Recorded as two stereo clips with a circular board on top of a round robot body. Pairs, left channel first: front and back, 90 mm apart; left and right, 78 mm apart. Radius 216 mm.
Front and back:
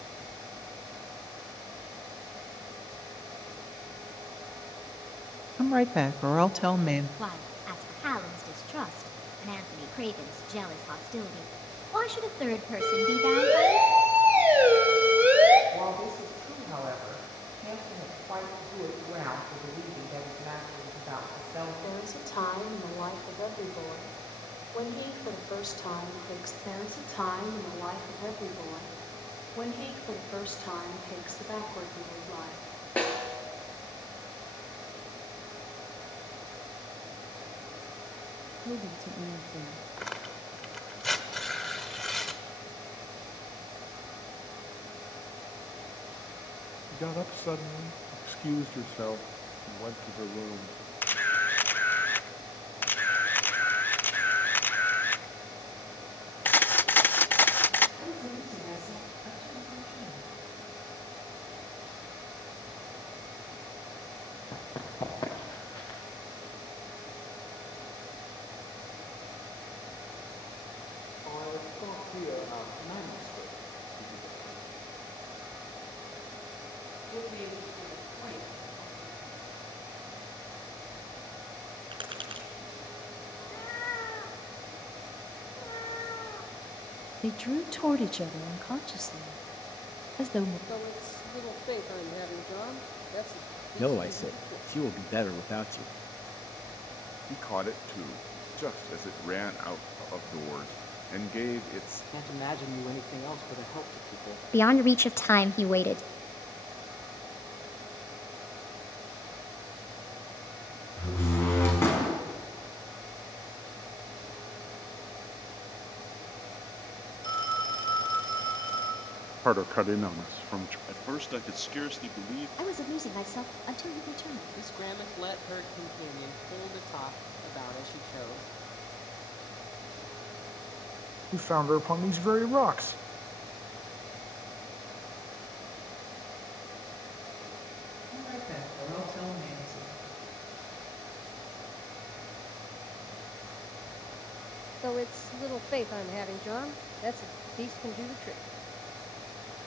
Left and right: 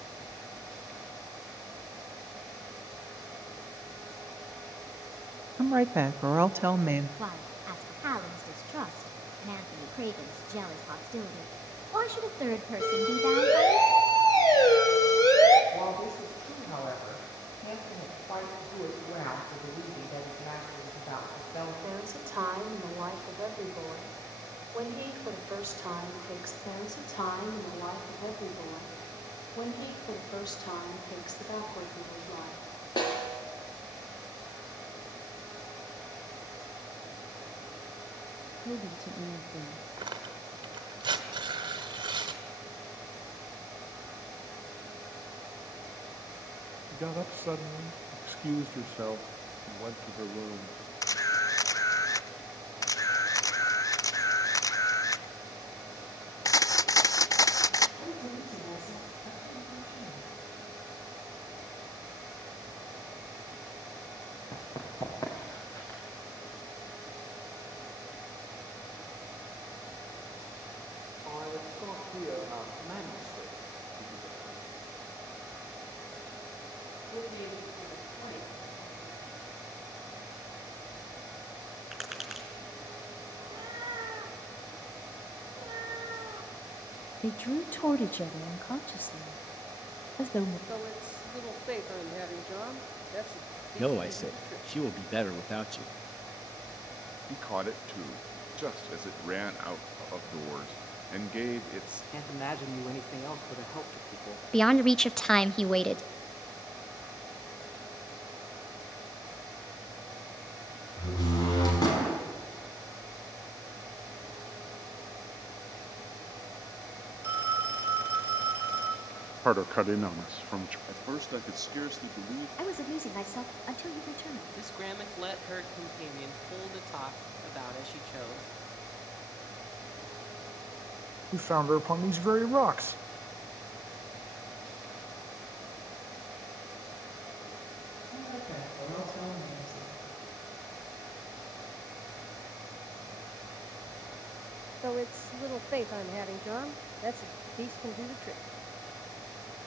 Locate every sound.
5.6 s a woman speaking: 105° right, 0.8 m
7.2 s a woman speaking: 85° right, 1.2 m
12.8 s a siren: 110° left, 6.5 m
15.7 s a woman speaking: 120° left, 3.5 m
21.8 s a woman speaking: 30° right, 3 m
26.6 s a woman speaking: 70° left, 3.5 m
33.0 s a snare drum: 75° left, 4 m
38.6 s a woman speaking: 170° right, 1.2 m
40.0 s tearing paper: 85° right, 1.3 m
46.9 s a man speaking: 50° right, 1.3 m
51.0 s a camera shutter: 65° left, 0.5 m
58.0 s a woman speaking: 85° left, 8.5 m
64.5 s running footsteps: 45° left, 5 m; by 66.0 s 40° left, 6.5 m
71.2 s a man speaking: 10° right, 2.5 m
77.1 s a woman speaking: 60° left, 8 m
81.9 s tapping: 175° right, 5 m
83.4 s a cat meowing: 60° right, 1.5 m
87.2 s a woman speaking: 75° left, 1.3 m
90.7 s a woman speaking: 15° right, 1.3 m
93.8 s a man speaking: 10° left, 0.7 m
97.3 s a man speaking: 30° right, 0.8 m
102.1 s a man speaking: 25° left, 1.6 m
104.5 s a woman speaking: 15° left, 0.7 m
111.0 s a door slam: 60° left, 5 m
117.2 s a phone ringing: 25° right, 2.5 m
119.5 s a man speaking: 145° right, 0.7 m
120.9 s a man speaking: 90° right, 1.1 m
122.6 s a woman speaking: 35° left, 1.4 m
124.6 s a man speaking: 10° right, 1.4 m
131.3 s a man speaking: 130° right, 0.9 m
138.1 s a woman speaking: 70° left, 9.5 m
144.8 s a woman speaking: 70° right, 0.7 m